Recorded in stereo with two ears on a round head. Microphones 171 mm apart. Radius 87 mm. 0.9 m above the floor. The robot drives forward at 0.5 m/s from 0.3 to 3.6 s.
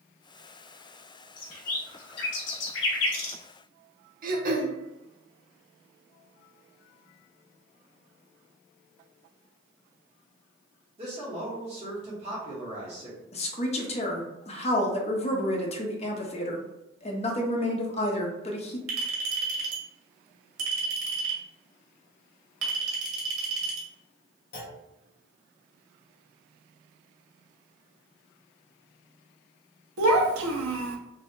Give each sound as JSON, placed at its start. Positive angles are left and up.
{"t": 1.4, "sound": "a bird", "side_deg": 45, "distance_m": 1.3}
{"t": 4.2, "sound": "throat clearing", "side_deg": -50, "distance_m": 0.9}
{"t": 11.0, "sound": "a man speaking", "side_deg": -35, "distance_m": 1.9}
{"t": 13.3, "sound": "a woman speaking", "side_deg": 35, "distance_m": 0.9}
{"t": 18.9, "sound": "a clink", "side_deg": -85, "distance_m": 1.5}
{"t": 24.5, "sound": "a clunk", "side_deg": 50, "distance_m": 1.4}
{"t": 30.0, "sound": "a child speaking", "side_deg": -85, "distance_m": 0.8}